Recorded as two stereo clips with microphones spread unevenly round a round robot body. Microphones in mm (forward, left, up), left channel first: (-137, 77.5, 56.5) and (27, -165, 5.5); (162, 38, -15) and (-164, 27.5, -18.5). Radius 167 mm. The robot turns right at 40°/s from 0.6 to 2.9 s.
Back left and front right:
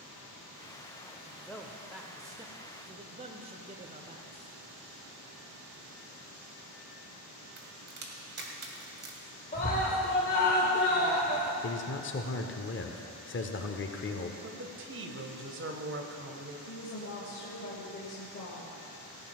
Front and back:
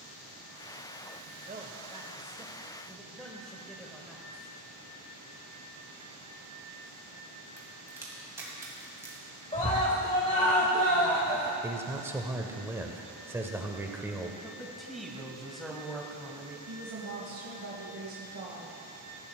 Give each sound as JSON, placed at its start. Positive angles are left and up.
{"t": 1.3, "sound": "a man speaking", "azimuth_deg": -150, "distance_m": 0.9}
{"t": 7.6, "sound": "a crack", "azimuth_deg": -95, "distance_m": 2.5}
{"t": 9.5, "sound": "a scream", "azimuth_deg": 65, "distance_m": 1.2}
{"t": 11.6, "sound": "a man speaking", "azimuth_deg": 110, "distance_m": 0.9}
{"t": 14.4, "sound": "a woman speaking", "azimuth_deg": -90, "distance_m": 1.4}
{"t": 16.7, "sound": "a woman speaking", "azimuth_deg": 160, "distance_m": 2.5}